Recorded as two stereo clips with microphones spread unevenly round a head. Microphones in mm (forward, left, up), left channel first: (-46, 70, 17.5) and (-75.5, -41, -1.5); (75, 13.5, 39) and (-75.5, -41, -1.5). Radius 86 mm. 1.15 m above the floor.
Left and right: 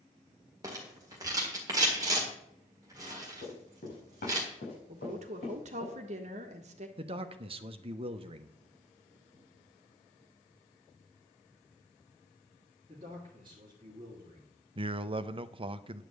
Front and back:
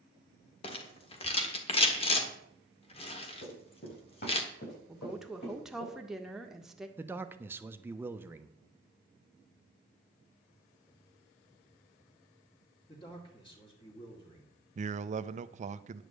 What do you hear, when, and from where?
0.6 s a rattle: 30° right, 1.6 m
3.4 s running footsteps: 60° left, 6.5 m; by 5.9 s 55° left, 8.5 m
4.9 s a woman speaking: 80° right, 1.4 m
7.0 s a man speaking: 95° right, 0.9 m
12.9 s a man speaking: 40° right, 2.5 m
14.8 s a man speaking: 135° right, 0.6 m